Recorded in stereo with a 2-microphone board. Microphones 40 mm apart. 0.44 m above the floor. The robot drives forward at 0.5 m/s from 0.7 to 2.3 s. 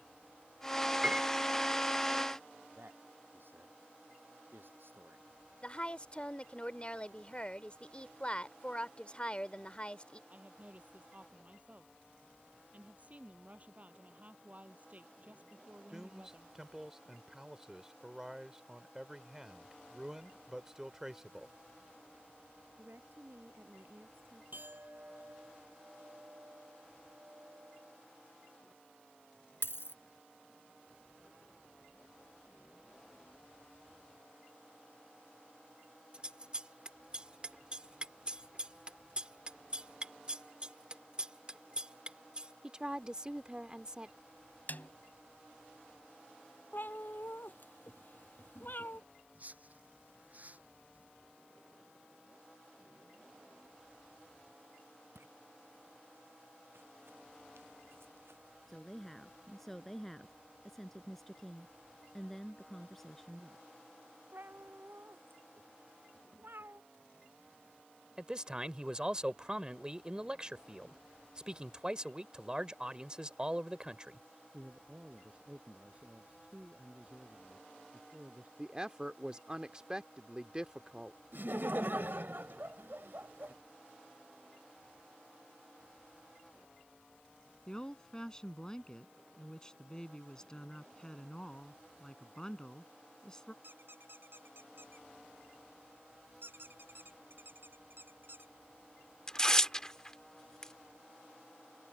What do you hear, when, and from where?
1.0 s a piano: 25° right (ahead or behind)
2.7 s a man speaking: 60° right (ahead or behind)
5.6 s a woman speaking: 30° left (ahead or behind)
10.3 s a woman speaking: 40° right (ahead or behind)
15.9 s a man speaking: 15° right (ahead or behind)
22.8 s a woman speaking: 70° right (ahead or behind)
24.5 s a clink: 50° right (ahead or behind)
29.6 s a dropped coin: 80° left
36.1 s scissors: 25° right (ahead or behind)
42.6 s a woman speaking: 20° right (ahead or behind)
44.7 s a snare drum: 50° left (ahead or behind)
46.7 s a cat meowing: 55° left (ahead or behind)
49.4 s a whoosh: 45° right (ahead or behind)
55.1 s footsteps: 90° right; by 58.5 s 85° right
58.7 s a woman speaking: 5° left (ahead or behind)
64.3 s a cat meowing: 70° right (ahead or behind)
68.2 s a man speaking: 20° right (ahead or behind)
74.5 s a man speaking: 35° right (ahead or behind)
78.6 s a woman speaking: 20° right (ahead or behind)
81.3 s laughter: 65° right (ahead or behind)
87.7 s a woman speaking: 15° left (ahead or behind)
93.6 s a squeak: 70° right (ahead or behind)
99.3 s tearing paper: 15° left (ahead or behind)